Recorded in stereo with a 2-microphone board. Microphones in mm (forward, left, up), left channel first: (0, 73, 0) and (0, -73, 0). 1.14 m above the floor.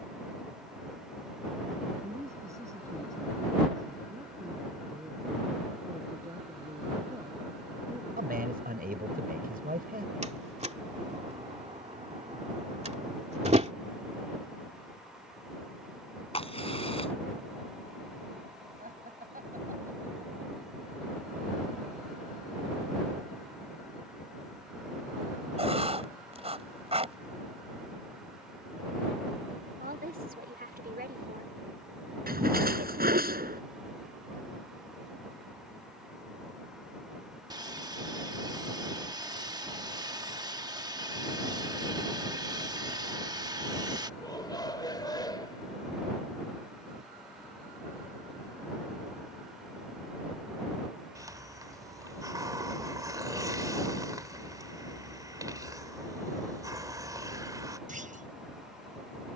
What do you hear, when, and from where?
2.0 s a woman speaking: 20° right (ahead or behind); by 8.1 s 30° right (ahead or behind)
8.2 s a man speaking: 75° right (ahead or behind)
10.2 s a door slam: 45° right (ahead or behind)
16.3 s a crack: 40° left (ahead or behind)
18.8 s laughter: 65° right (ahead or behind)
25.6 s writing: 40° right (ahead or behind)
29.8 s a woman speaking: 85° right
32.3 s a splash: 80° right
37.5 s sawing: 25° right (ahead or behind)
44.2 s a shout: 25° left (ahead or behind)
51.1 s a hiss: 25° right (ahead or behind)
57.9 s a clunk: 60° right (ahead or behind)